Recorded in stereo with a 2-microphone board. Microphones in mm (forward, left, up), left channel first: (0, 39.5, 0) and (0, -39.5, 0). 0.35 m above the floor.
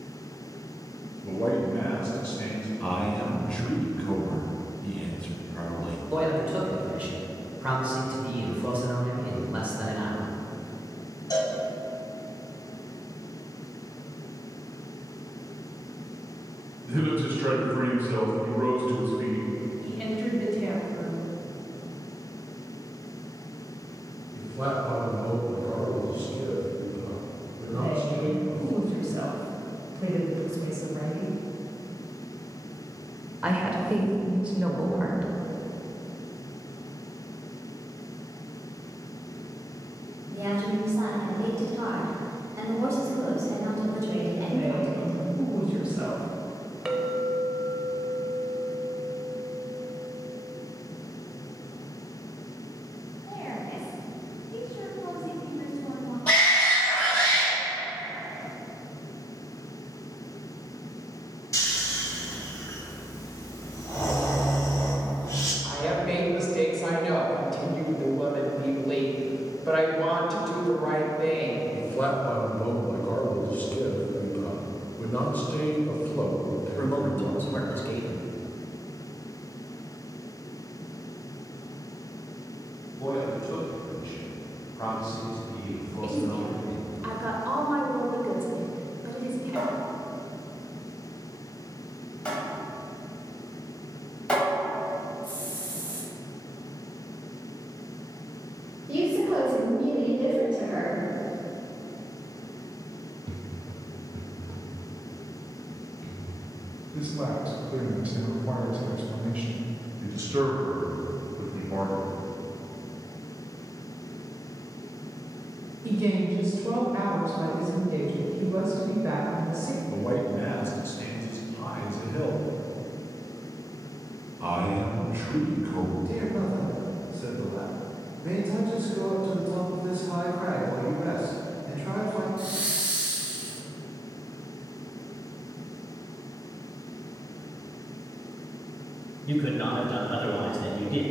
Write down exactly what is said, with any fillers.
The white mask saying, I am a tree cobra, he answered proudly. The boy undertook the mission, promising to be in Frosinone in less than an hour. He looked to try to free himself and rose to his feet. He entered the tap room. He flat-bottomed the boat regardless of skiff. But not skipping. Move yourself. Pleaded the persuasive lady. I had faith, noble heart. The afternoon sun had baked it hard, and the horse's hoofs had not obliterated any part of it. Move yourself. But I want to do the right thing. The flat-bottomed boat, like our little skiff, would not stay afloat. For a moment, Tom's heart was gaping. Boy undertook the mission, promising to be Frosinone. I've got all my worldly goods in it, but it isn't heavy. This last clearness and requires an explanation. You disturb her with the bargain. He gained just twelve hours by his engagement. He was to be back on the sixth. The white mask that stands as high as a hill. I am a tree cobra. Dear brother, said the lad, may I just go up to the top of this high crag while you rest and try to find. You could not have done otherwise than you did.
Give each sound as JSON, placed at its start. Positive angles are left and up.
{"t": 1.2, "sound": "a man speaking", "side_deg": 30, "distance_m": 1.0}
{"t": 2.8, "sound": "a man speaking", "side_deg": 15, "distance_m": 1.1}
{"t": 6.1, "sound": "a man speaking", "side_deg": -20, "distance_m": 1.3}
{"t": 11.3, "sound": "a cowbell", "side_deg": 60, "distance_m": 1.2}
{"t": 16.9, "sound": "a man speaking", "side_deg": -25, "distance_m": 1.8}
{"t": 19.8, "sound": "a woman speaking", "side_deg": 0, "distance_m": 1.9}
{"t": 24.3, "sound": "a man speaking", "side_deg": -25, "distance_m": 1.8}
{"t": 27.7, "sound": "a woman speaking", "side_deg": -40, "distance_m": 1.4}
{"t": 33.4, "sound": "a woman speaking", "side_deg": -15, "distance_m": 0.8}
{"t": 40.3, "sound": "a woman speaking", "side_deg": -40, "distance_m": 2.0}
{"t": 44.5, "sound": "a woman speaking", "side_deg": -15, "distance_m": 2.0}
{"t": 46.9, "sound": "a clink", "side_deg": -10, "distance_m": 0.6}
{"t": 53.3, "sound": "a woman speaking", "side_deg": 45, "distance_m": 1.9}
{"t": 56.3, "sound": "a shout", "side_deg": 20, "distance_m": 1.0}
{"t": 61.5, "sound": "snoring", "side_deg": 40, "distance_m": 0.9}
{"t": 65.6, "sound": "a woman speaking", "side_deg": 5, "distance_m": 1.5}
{"t": 71.7, "sound": "a man speaking", "side_deg": 25, "distance_m": 0.9}
{"t": 76.8, "sound": "a man speaking", "side_deg": 30, "distance_m": 0.9}
{"t": 83.0, "sound": "a man speaking", "side_deg": 50, "distance_m": 1.5}
{"t": 86.0, "sound": "a woman speaking", "side_deg": -25, "distance_m": 1.0}
{"t": 89.5, "sound": "a cupboard door", "side_deg": 15, "distance_m": 1.5}
{"t": 95.2, "sound": "a hiss", "side_deg": 25, "distance_m": 1.3}
{"t": 98.9, "sound": "a woman speaking", "side_deg": -15, "distance_m": 1.3}
{"t": 103.3, "sound": "footsteps", "side_deg": -70, "distance_m": 0.8}
{"t": 106.9, "sound": "a man speaking", "side_deg": -20, "distance_m": 1.1}
{"t": 110.0, "sound": "a man speaking", "side_deg": -45, "distance_m": 1.3}
{"t": 115.8, "sound": "a woman speaking", "side_deg": -35, "distance_m": 1.2}
{"t": 119.9, "sound": "a man speaking", "side_deg": 30, "distance_m": 0.9}
{"t": 124.4, "sound": "a man speaking", "side_deg": -30, "distance_m": 1.0}
{"t": 126.0, "sound": "a man speaking", "side_deg": -25, "distance_m": 1.3}
{"t": 132.4, "sound": "a hiss", "side_deg": -15, "distance_m": 1.4}
{"t": 139.3, "sound": "a man speaking", "side_deg": 35, "distance_m": 1.4}